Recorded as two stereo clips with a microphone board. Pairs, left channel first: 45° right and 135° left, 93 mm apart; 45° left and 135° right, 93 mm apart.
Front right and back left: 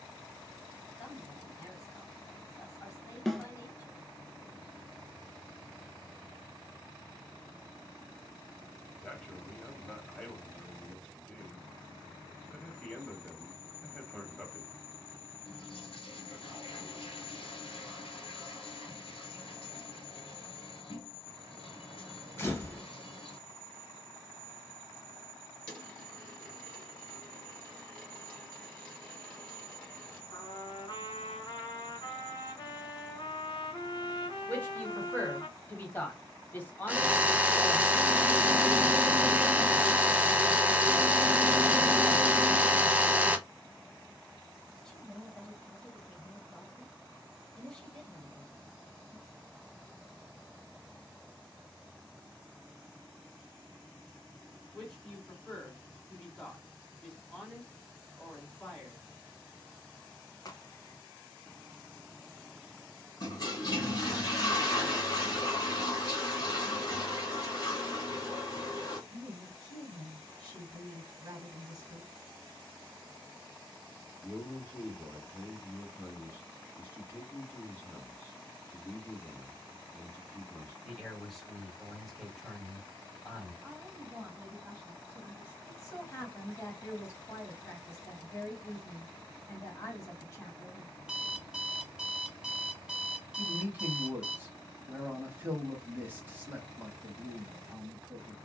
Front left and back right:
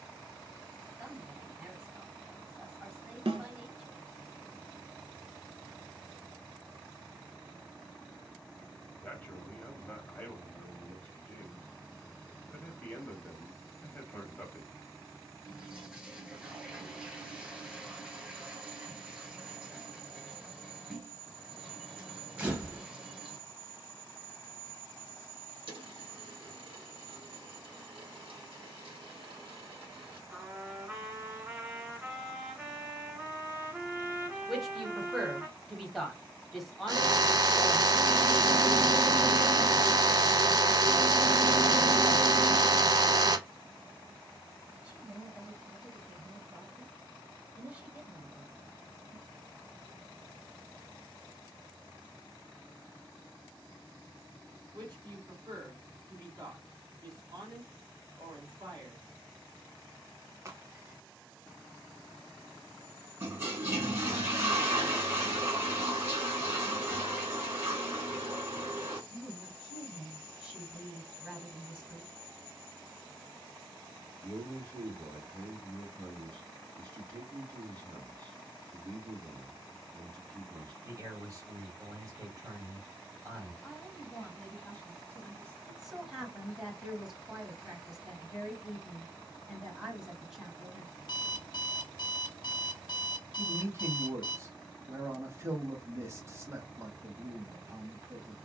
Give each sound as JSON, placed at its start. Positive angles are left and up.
{"t": 1.0, "sound": "a woman speaking", "azimuth_deg": -80, "distance_m": 2.0}
{"t": 3.2, "sound": "a snare drum", "azimuth_deg": -135, "distance_m": 0.6}
{"t": 9.0, "sound": "a man speaking", "azimuth_deg": 15, "distance_m": 1.1}
{"t": 15.4, "sound": "a toilet flushing", "azimuth_deg": -55, "distance_m": 0.9}
{"t": 22.4, "sound": "a camera shutter", "azimuth_deg": -75, "distance_m": 1.4}
{"t": 25.7, "sound": "a dropped coin", "azimuth_deg": -120, "distance_m": 2.0}
{"t": 30.3, "sound": "a trumpet", "azimuth_deg": -70, "distance_m": 1.3}
{"t": 34.5, "sound": "a man speaking", "azimuth_deg": -45, "distance_m": 1.1}
{"t": 36.9, "sound": "a drill", "azimuth_deg": -155, "distance_m": 0.5}
{"t": 44.8, "sound": "a woman speaking", "azimuth_deg": -105, "distance_m": 0.9}
{"t": 54.7, "sound": "a man speaking", "azimuth_deg": -110, "distance_m": 2.5}
{"t": 60.5, "sound": "a crack", "azimuth_deg": -85, "distance_m": 0.8}
{"t": 63.2, "sound": "a toilet flushing", "azimuth_deg": -80, "distance_m": 2.5}
{"t": 69.1, "sound": "a woman speaking", "azimuth_deg": 140, "distance_m": 1.5}
{"t": 74.2, "sound": "a man speaking", "azimuth_deg": -105, "distance_m": 2.0}
{"t": 80.8, "sound": "a man speaking", "azimuth_deg": -130, "distance_m": 2.0}
{"t": 83.6, "sound": "a woman speaking", "azimuth_deg": 95, "distance_m": 1.5}
{"t": 85.7, "sound": "a woman speaking", "azimuth_deg": -60, "distance_m": 1.9}
{"t": 91.0, "sound": "an alarm clock", "azimuth_deg": 55, "distance_m": 0.6}
{"t": 93.4, "sound": "a man speaking", "azimuth_deg": -170, "distance_m": 1.1}